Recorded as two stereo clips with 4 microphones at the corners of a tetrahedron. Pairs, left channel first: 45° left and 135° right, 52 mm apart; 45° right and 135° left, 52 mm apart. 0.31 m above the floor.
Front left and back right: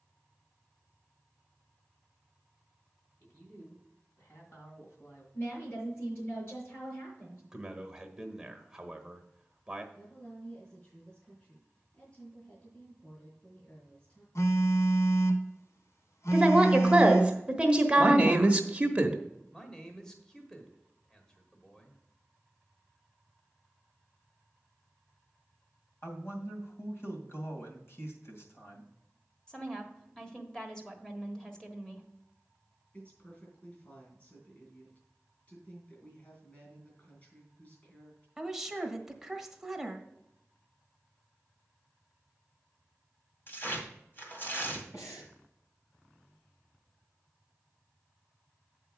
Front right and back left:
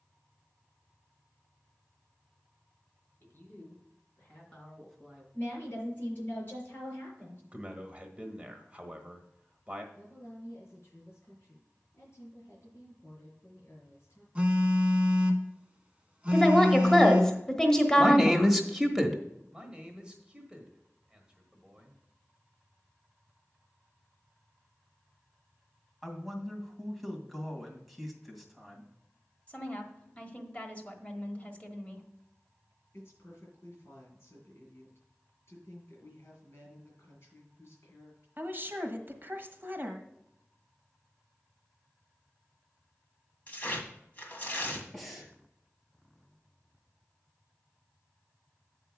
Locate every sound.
3.2 s a man speaking: straight ahead, 4 m; by 5.2 s 45° left, 3 m
5.3 s a woman speaking: 5° left, 5.5 m
7.5 s a man speaking: 160° left, 1.2 m
9.9 s a woman speaking: 15° right, 5 m
14.3 s a phone buzzing: 70° left, 0.9 m
16.3 s a woman speaking: 110° right, 1.3 m
18.0 s a man speaking: 145° right, 1.0 m
19.5 s a man speaking: 100° left, 1.4 m
26.0 s a man speaking: 45° left, 2.5 m
29.5 s a woman speaking: 15° right, 1.5 m
32.9 s a woman speaking: 5° right, 5.5 m
38.4 s a woman speaking: 150° left, 1.2 m
43.5 s tearing paper: 5° left, 1.7 m
44.9 s breathing: 40° left, 3 m